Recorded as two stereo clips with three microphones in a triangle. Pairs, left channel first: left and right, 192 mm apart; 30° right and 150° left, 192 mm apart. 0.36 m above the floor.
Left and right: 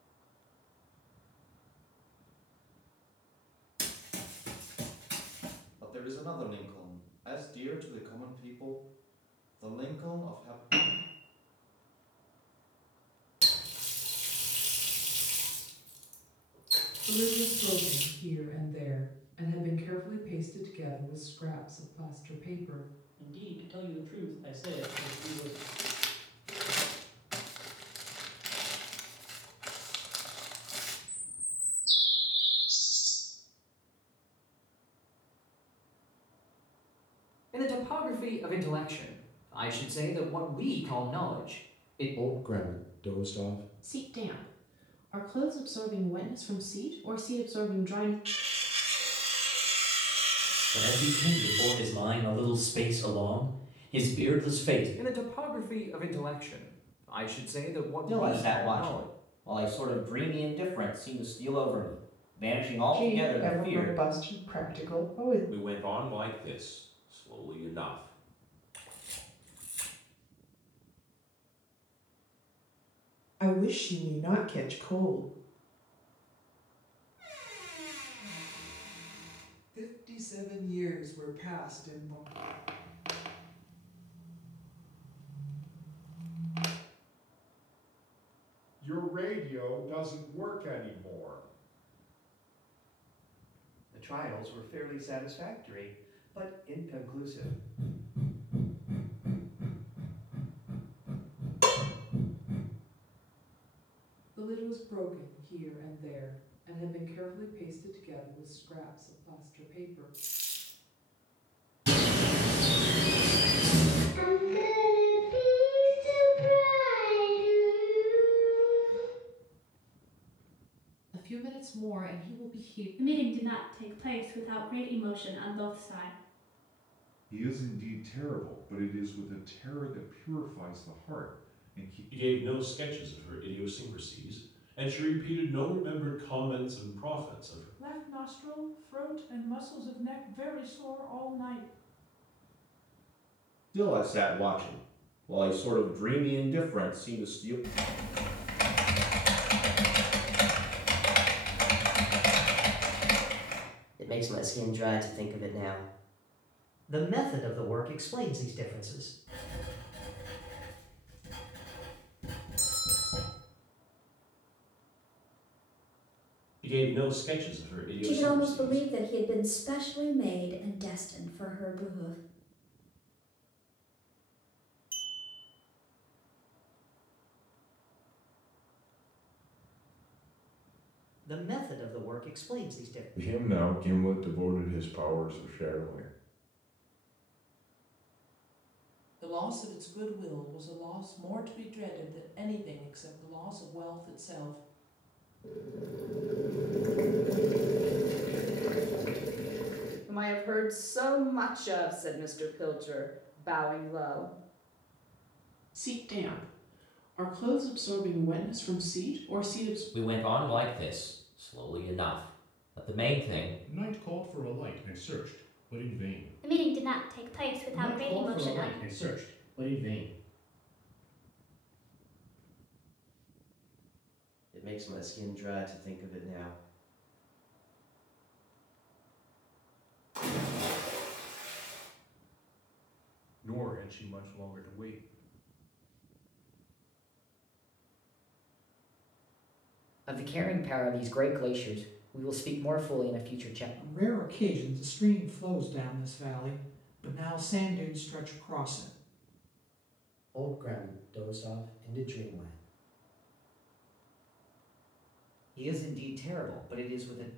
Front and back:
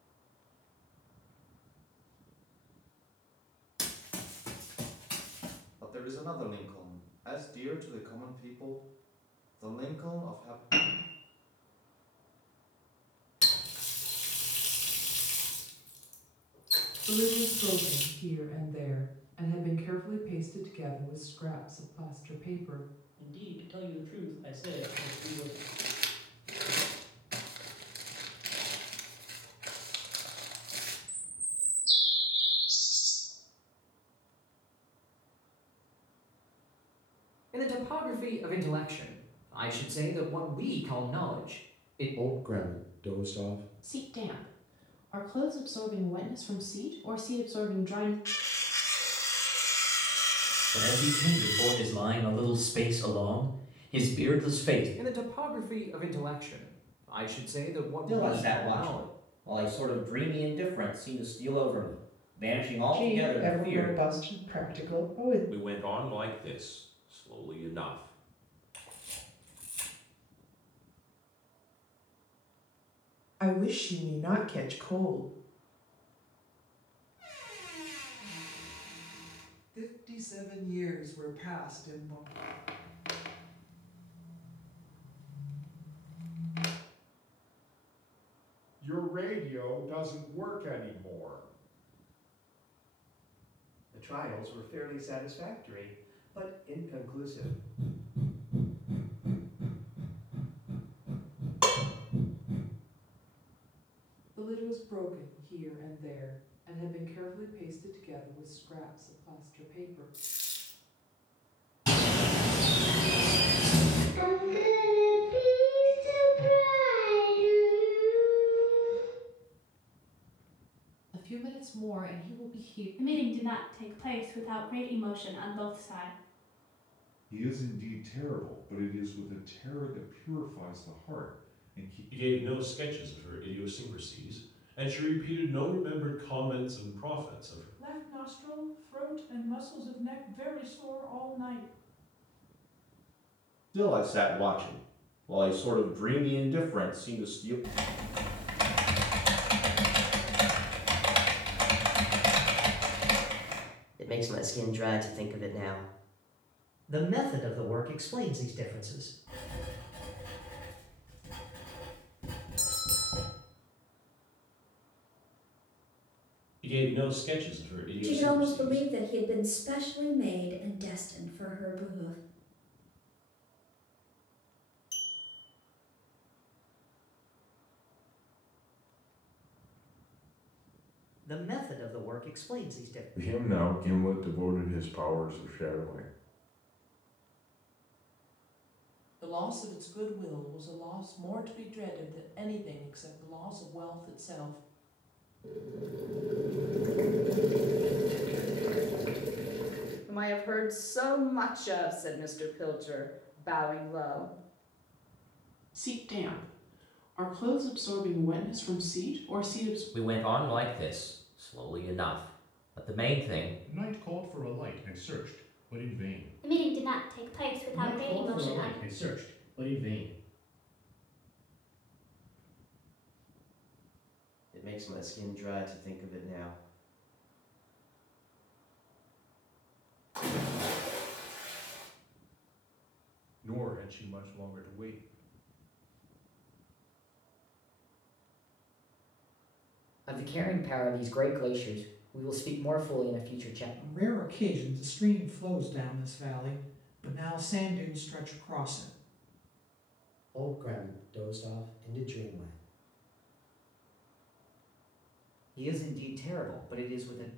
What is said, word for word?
But there is another Lincoln, as dear to the common people, the Lincoln of happiness. The lid was broken here and there, and had been carefully pasted together with scraps of plaster paper. Indeed, to tell you the truth, I said that we would. In the topography of intellection, I should say that what we call knowledge, it... Old Grandma dozed off. Seat damp. Are clothes absorbing wetness from seat, or seat absorbing dryness? But as he came before his line a little space along, his beardless face... In the topography of intellection, I should say that what... Still as that watchful, while a sort of dreamy indifference seemed to steal over me, banishing altogether the fear. Robust and practical. Oh, it... We went on like this, slowly enough. I wish she may not catch cold. Fifty-seven years were passed in one. Your radio doesn't work anymore. The trials were fairly satisfactory, but inconclusive. The lid was broken here and there, and had been carefully pasted together with scraps of plaster paper. I'm gonna be surprised. A few minutes more, and he will be here. The meeting did not take place without great emotion on both sides. He is indeed terrible, but it is with a terror that purifies the heart. And he gave no sketches of her idiosyncrasies, and she repeated no remembered comments and profits of her. Left nostril, throat, and muscles of neck very sore all night. Still I sat watching, while a sort of dreamy indifference seemed to steal... It makes my skin dry to think of it now. The method of the work explains these differences. He gave no sketches of her idiosyncrasies. She could almost believe that he had been specially made and destined for her behoof. The method of the work explains these differences. To him now, Gimlet devoted his powers of shadowing. The loss of its goodwill was a loss more to be dreaded than anything except the loss of wealth itself. Whom I have heard so much of, said Mister Pilcher, bowing low. Seat damp. Are clothes absorbing wetness from seat, or seat abs- We went on like this, slowly enough. But the main thing... Knight called for a light and searched, but in vain. The meeting did not take place without great emotion. Knight called for a light and searched, but in vain. It makes my skin dry to think of it now. Nor had she much longer to wait. Of the carrying power of these great glaciers, we will speak more fully in a future chapter. On rare occasions, a stream flows down this valley, but now sand dunes stretch across it. Old Grandma dozed off into dreamland. He is indeed terrible, but it is with a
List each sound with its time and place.
3.8 s running footsteps: 125° right, 1.0 m; by 5.6 s 95° right, 2.5 m
5.8 s a man speaking: 140° right, 1.6 m
10.7 s a piano: 95° right, 2 m
13.4 s a running tap: 60° right, 0.9 m
17.1 s a woman speaking: 110° right, 3 m
23.2 s a man speaking: 150° right, 1.9 m
24.6 s crumpling: straight behind, 0.6 m
31.1 s a bird: 165° right, 1.4 m
37.5 s a man speaking: 120° left, 1.5 m
42.2 s a man speaking: 85° left, 1.2 m
43.8 s a woman speaking: 95° right, 2 m
48.2 s cutlery clinking: 90° right, 0.5 m
50.7 s a man speaking: 125° right, 1.4 m
55.0 s a man speaking: 140° left, 0.8 m
58.1 s a man speaking: 145° left, 2.0 m
62.9 s a woman speaking: 140° left, 2 m
65.5 s a man speaking: 130° right, 1.0 m
68.7 s a camera shutter: 95° right, 2.5 m
73.4 s a woman speaking: 65° left, 1.3 m
77.2 s a squeak: 100° right, 2 m
79.7 s a woman speaking: 110° right, 2.5 m
82.3 s a squeak: 35° right, 0.5 m
88.8 s a man speaking: 140° right, 1.4 m
93.9 s a man speaking: 140° right, 1.9 m
97.4 s breathing: 165° right, 0.9 m
101.6 s dishes clattering: 125° right, 2 m
104.4 s a woman speaking: 100° right, 2.5 m
110.1 s a dropped coin: 45° right, 0.7 m
111.9 s a bird: 100° right, 3 m
114.2 s singing: 120° left, 1.0 m
121.1 s a woman speaking: 90° right, 2.5 m
123.0 s a woman speaking: 100° right, 3 m
127.3 s a man speaking: 95° right, 2 m
132.1 s a man speaking: 145° right, 2 m
137.8 s a woman speaking: 150° right, 2.5 m
143.7 s a man speaking: 90° right, 2.5 m
147.6 s typing on a keyboard: 100° left, 0.8 m
154.0 s a man speaking: 130° right, 0.9 m
156.9 s a man speaking: 150° right, 1.3 m
159.3 s writing: 110° right, 2.5 m
162.6 s a bell: 120° right, 2 m
166.6 s a man speaking: 160° right, 1.7 m
168.0 s a woman speaking: 145° left, 1.7 m
174.9 s a clink: 95° right, 0.9 m
181.2 s a man speaking: 90° right, 1.1 m
183.2 s a man speaking: 95° right, 1.4 m
189.2 s a woman speaking: 110° right, 1.8 m
195.4 s boiling: 130° left, 0.8 m
200.1 s a woman speaking: 65° right, 0.9 m
205.8 s a woman speaking: 125° right, 2.5 m
209.9 s a man speaking: 35° left, 1.3 m
213.7 s a man speaking: 70° left, 1.4 m
216.4 s a woman speaking: 5° right, 1.1 m
217.7 s a man speaking: 150° right, 1.6 m
224.5 s a man speaking: 85° right, 1.6 m
230.2 s a splash: 130° right, 1.9 m
233.4 s a man speaking: 125° left, 1.0 m
240.1 s a man speaking: 5° left, 1.0 m
243.8 s a man speaking: 120° left, 1.6 m
250.3 s a man speaking: 165° right, 1.9 m
255.6 s a man speaking: 80° right, 1.3 m